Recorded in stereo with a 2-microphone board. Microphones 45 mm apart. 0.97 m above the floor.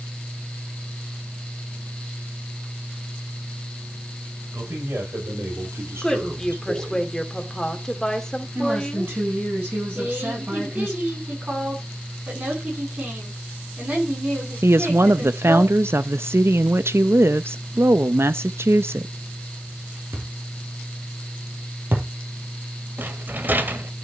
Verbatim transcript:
I think, yeah, if they've been able to disturb. Couldn't you persuade your papa to buy some for you? In less than two years, he was he, upset by it. He said he, he called, but no kitty came. And then he knew his He is one of the founders of the city in which he lives, Lowell, Massachusetts.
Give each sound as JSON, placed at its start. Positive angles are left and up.
{"t": 4.5, "sound": "a man speaking", "side_deg": -70, "distance_m": 5.0}
{"t": 6.0, "sound": "a woman speaking", "side_deg": 15, "distance_m": 2.0}
{"t": 8.6, "sound": "a woman speaking", "side_deg": -40, "distance_m": 9.0}
{"t": 9.9, "sound": "a woman speaking", "side_deg": -30, "distance_m": 8.0}
{"t": 14.6, "sound": "a woman speaking", "side_deg": -65, "distance_m": 0.7}
{"t": 20.1, "sound": "a thud", "side_deg": -50, "distance_m": 3.0}
{"t": 23.0, "sound": "a rattle", "side_deg": -45, "distance_m": 1.2}